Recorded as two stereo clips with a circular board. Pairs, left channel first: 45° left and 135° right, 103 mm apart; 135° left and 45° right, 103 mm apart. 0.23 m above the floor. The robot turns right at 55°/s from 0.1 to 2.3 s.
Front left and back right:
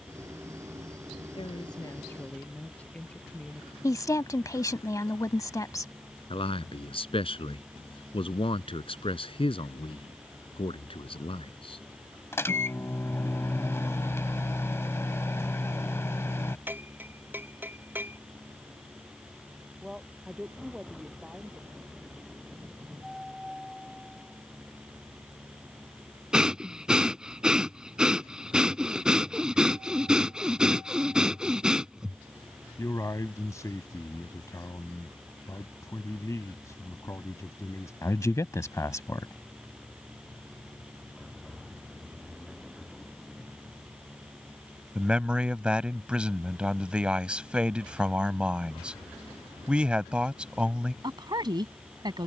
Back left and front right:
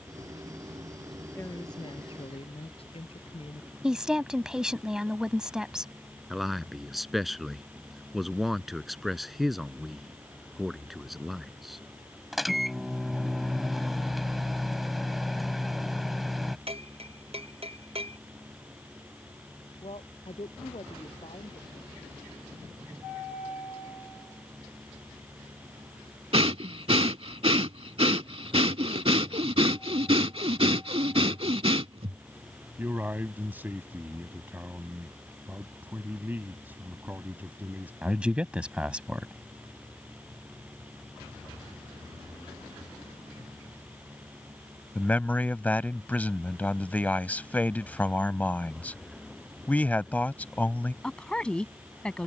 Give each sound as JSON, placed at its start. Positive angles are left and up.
{"t": 1.4, "sound": "a woman speaking", "azimuth_deg": 70}
{"t": 3.8, "sound": "a woman speaking", "azimuth_deg": 35}
{"t": 6.3, "sound": "a man speaking", "azimuth_deg": 45}
{"t": 12.3, "sound": "a microwave", "azimuth_deg": 45}
{"t": 16.7, "sound": "a bell", "azimuth_deg": -65}
{"t": 19.8, "sound": "a woman speaking", "azimuth_deg": 140}
{"t": 26.3, "sound": "breathing", "azimuth_deg": -55}
{"t": 32.8, "sound": "a man speaking", "azimuth_deg": 15}
{"t": 38.0, "sound": "a man speaking", "azimuth_deg": 25}
{"t": 45.0, "sound": "a man speaking", "azimuth_deg": 170}
{"t": 51.0, "sound": "a woman speaking", "azimuth_deg": -150}